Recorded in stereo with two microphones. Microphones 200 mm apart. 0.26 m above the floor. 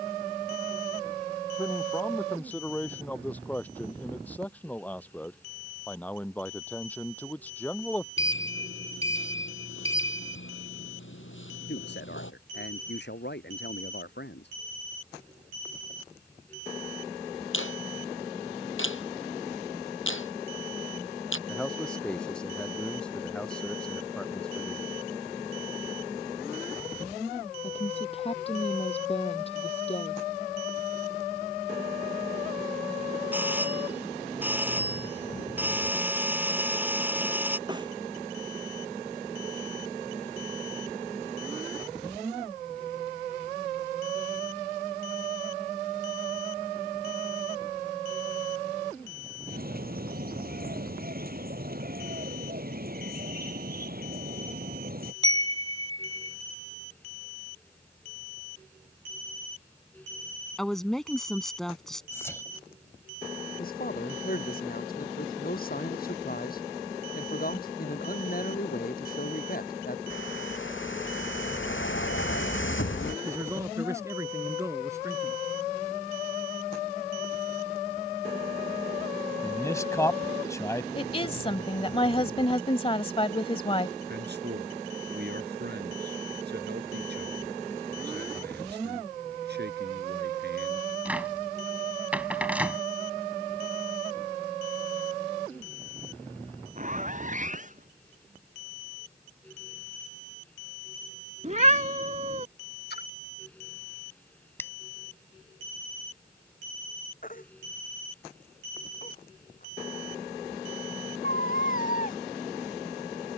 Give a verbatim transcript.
Turning from the consideration of this question in its sectional aspect, I now invite attention to its general... Do, said Arthur, and you shall write and tell me of our friends. The house was spacious and had rooms for the house serfs and apartments for visitors. I can see Captain Nemo's bearing to this day. I was making some stuff to... His father heard this announcement with no sign of surprise, and forgot in an unmannerly way to show regret that his resolve to risk everything and go was strengthened. And Miss Cobb tried... It is something that my husband has been satisfied with his wife. Henceforth, we are friends to help each other, said Manston, shaking the right hand.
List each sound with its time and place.
1.6 s a man speaking: 10° left (ahead or behind)
8.2 s a sliding door: 80° left
11.7 s a man speaking: 60° left (ahead or behind)
17.5 s a finger snap: 80° left
21.5 s a man speaking: 5° left (ahead or behind)
27.6 s a woman speaking: 30° left (ahead or behind)
33.3 s a doorbell: 10° right (ahead or behind)
37.7 s a snare drum: 20° right (ahead or behind)
49.5 s a bird: 50° right (ahead or behind)
55.2 s a chime: 20° left (ahead or behind)
60.6 s a woman speaking: centre (ahead or behind)
62.1 s whispering: 15° left (ahead or behind)
63.6 s a man speaking: 45° left (ahead or behind)
70.1 s a whoosh: 75° left (ahead or behind)
73.2 s a man speaking: 15° right (ahead or behind)
79.4 s a man speaking: 15° left (ahead or behind)
81.0 s a woman speaking: 25° left (ahead or behind)
84.1 s a man speaking: 60° right (ahead or behind)
91.0 s a cupboard door: 10° right (ahead or behind)
96.8 s a zipper: 40° right (ahead or behind)
101.4 s a cat meowing: 35° right (ahead or behind)
102.9 s a splash: 55° left (ahead or behind)
104.6 s a finger snap: 10° left (ahead or behind)
107.2 s a baby crying: 40° left (ahead or behind)